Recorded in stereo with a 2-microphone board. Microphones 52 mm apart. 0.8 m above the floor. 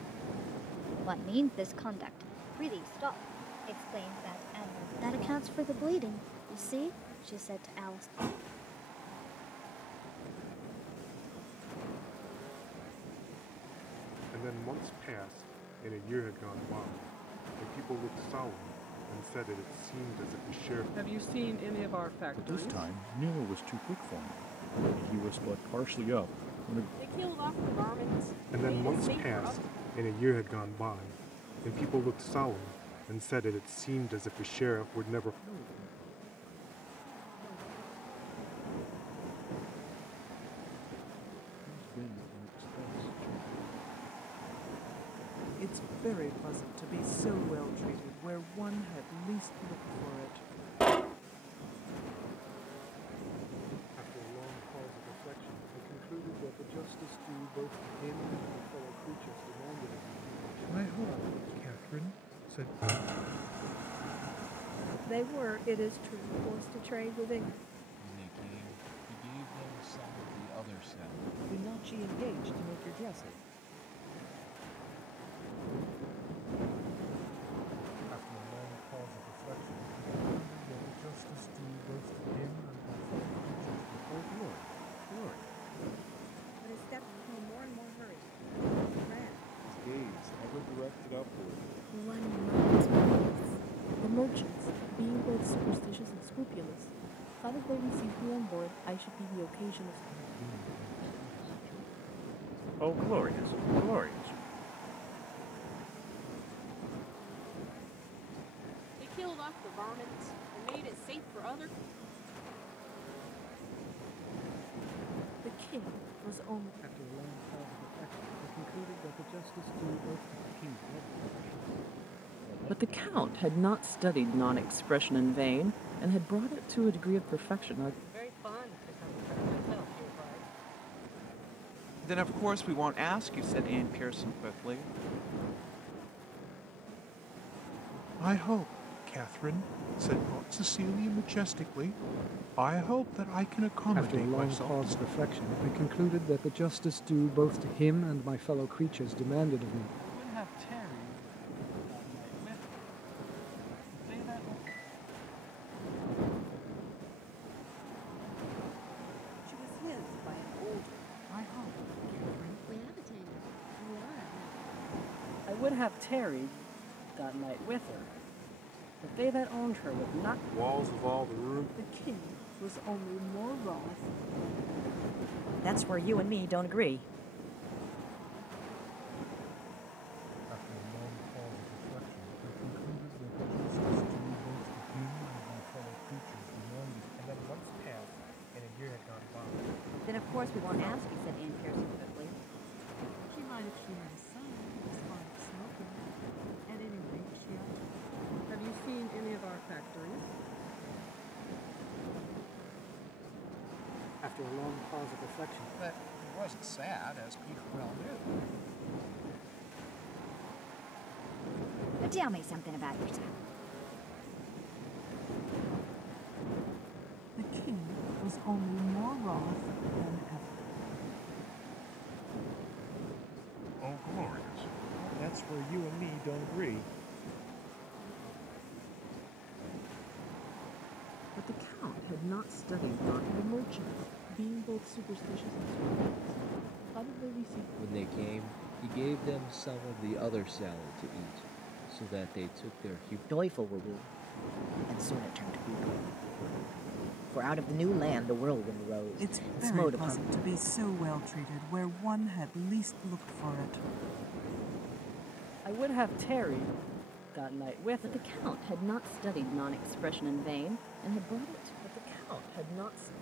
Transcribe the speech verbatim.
What means this conduct? Really, stop, exclaimed that animal. That accounts for the bleeding, you see, she said to Alice. And then months passed, and a year had gone by, and people looked solemn and said that it seemed as if the sheriff... Have you seen any of our factories? But this time, Nero was too quick for me. He was split partially up. They killed off the garments. And then months passed, and a year had gone by, and people looked solemn and said that it seemed as if the sheriff would never... It's very pleasant to be so well treated where one had least looked for it. After a long pause of reflection, I concluded that the justice due both to him and my fellow creatures demanded of me. My heart, Catherine, said... They were, it is true, forced to trade with England. When they came, he gave them some of the other stuff. Did not she engage to make your dresses? After a long pause of reflection, I concluded that the justice due both to him and my fellow creatures before glory. Glory. But his steps became more and more hurried. He ran. His gaze ever directed upward. One reminds me of this. The merchants, being both superstitious and scrupulous, thought if they received me on board, I should be the occasion of... Oh, glorious, glorious. They killed off the varmints and made it safe for other... The king was only... After a long pause of reflection, I concluded that the justice due both to the king and But the Count had not studied non-expression in vain, and had brought it to a degree of perfection. Very fun to come to myself here, right? Then of course we won't ask you, said Anne Pearson quickly. I hope, Catherine, said Aunt Cecilia majestically, I hope that I can accommodate myself. After a long myself. pause of reflection, I concluded that the justice due both to him and my fellow creatures demanded of me. I wouldn't have tarried. Would have tarried that night with her, but they that owned her would not. Walls of all the room. The king was only more wroth. That's where you and me don't agree. After a long pause of reflection, I concluded that the justice due both to him and my fellow creatures demanded. And then months passed, and a year had gone by. Then of course we won't ask you, said Anne Pearson quickly. She might if she had a son. At any rate, she ought to. Have you seen any of our factories? After a long pause of reflection. But it wasn't sad, as Peter well knew. But tell me something about yourself. The king was only more wroth than ever. Oh, glorious. That's where you and me don't agree. But the Count had not studied not the merchants, being both superstitious and scrupulous. Probably received. When they came, he gave them some of the other salad to eat, so that they took their joyful were we, and soon it turned to weeping. For out of the new land the whirlwind rose. It's and very pleasant upon... to be so well treated where one had least looked for it. I would have tarried that night with but the Count had not studied non-expression in vain, and had brought it. But the Count had not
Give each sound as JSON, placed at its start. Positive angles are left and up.
{"t": 1.1, "sound": "a woman speaking", "side_deg": -10}
{"t": 5.0, "sound": "a woman speaking", "side_deg": -15}
{"t": 8.2, "sound": "a thud", "side_deg": -50}
{"t": 14.3, "sound": "a man speaking", "side_deg": -30}
{"t": 20.9, "sound": "a woman speaking", "side_deg": -35}
{"t": 22.4, "sound": "a man speaking", "side_deg": -50}
{"t": 27.0, "sound": "a woman speaking", "side_deg": -55}
{"t": 28.5, "sound": "a man speaking", "side_deg": 15}
{"t": 35.4, "sound": "a man speaking", "side_deg": 65}
{"t": 41.7, "sound": "a man speaking", "side_deg": 35}
{"t": 45.6, "sound": "a woman speaking", "side_deg": 35}
{"t": 50.8, "sound": "knocking", "side_deg": 20}
{"t": 54.0, "sound": "a man speaking", "side_deg": 35}
{"t": 60.7, "sound": "a man speaking", "side_deg": 30}
{"t": 62.8, "sound": "a drill", "side_deg": -50}
{"t": 65.1, "sound": "a woman speaking", "side_deg": -40}
{"t": 68.0, "sound": "a man speaking", "side_deg": -5}
{"t": 71.5, "sound": "a man speaking", "side_deg": -5}
{"t": 78.1, "sound": "a man speaking", "side_deg": -75}
{"t": 84.1, "sound": "a man speaking", "side_deg": 65}
{"t": 86.6, "sound": "a woman speaking", "side_deg": 80}
{"t": 89.6, "sound": "a man speaking", "side_deg": 70}
{"t": 91.9, "sound": "a woman speaking", "side_deg": 0}
{"t": 94.0, "sound": "a woman speaking", "side_deg": 45}
{"t": 100.1, "sound": "a man speaking", "side_deg": -30}
{"t": 102.8, "sound": "a man speaking", "side_deg": -50}
{"t": 109.0, "sound": "a woman speaking", "side_deg": -10}
{"t": 110.7, "sound": "a splash", "side_deg": 45}
{"t": 115.4, "sound": "a woman speaking", "side_deg": -40}
{"t": 116.8, "sound": "a man speaking", "side_deg": 30}
{"t": 120.5, "sound": "a man speaking", "side_deg": -35}
{"t": 122.7, "sound": "a woman speaking", "side_deg": -40}
{"t": 128.0, "sound": "a man speaking", "side_deg": -20}
{"t": 132.0, "sound": "a woman speaking", "side_deg": -15}
{"t": 138.2, "sound": "a man speaking", "side_deg": -20}
{"t": 143.9, "sound": "a man speaking", "side_deg": -15}
{"t": 150.0, "sound": "a man speaking", "side_deg": -20}
{"t": 154.7, "sound": "a piano", "side_deg": 10}
{"t": 159.5, "sound": "a woman speaking", "side_deg": -65}
{"t": 161.3, "sound": "a man speaking", "side_deg": -35}
{"t": 162.7, "sound": "a woman speaking", "side_deg": -10}
{"t": 165.5, "sound": "a man speaking", "side_deg": -50}
{"t": 170.4, "sound": "a man speaking", "side_deg": -75}
{"t": 171.8, "sound": "a woman speaking", "side_deg": 60}
{"t": 175.6, "sound": "a man speaking", "side_deg": 50}
{"t": 180.5, "sound": "a man speaking", "side_deg": -75}
{"t": 187.2, "sound": "a man speaking", "side_deg": 40}
{"t": 190.0, "sound": "a woman speaking", "side_deg": -55}
{"t": 193.3, "sound": "a woman speaking", "side_deg": 45}
{"t": 198.5, "sound": "a woman speaking", "side_deg": 40}
{"t": 204.2, "sound": "a man speaking", "side_deg": 55}
{"t": 205.8, "sound": "a man speaking", "side_deg": 10}
{"t": 212.0, "sound": "a woman speaking", "side_deg": -10}
{"t": 217.4, "sound": "a woman speaking", "side_deg": -60}
{"t": 223.8, "sound": "a man speaking", "side_deg": 5}
{"t": 225.2, "sound": "a man speaking", "side_deg": 55}
{"t": 231.4, "sound": "a woman speaking", "side_deg": 85}
{"t": 233.3, "sound": "a woman speaking", "side_deg": -20}
{"t": 237.8, "sound": "a man speaking", "side_deg": -10}
{"t": 243.3, "sound": "a man speaking", "side_deg": -20}
{"t": 249.2, "sound": "a woman speaking", "side_deg": -55}
{"t": 255.7, "sound": "a man speaking", "side_deg": -45}
{"t": 258.0, "sound": "a woman speaking", "side_deg": -30}
{"t": 261.8, "sound": "a woman speaking", "side_deg": -45}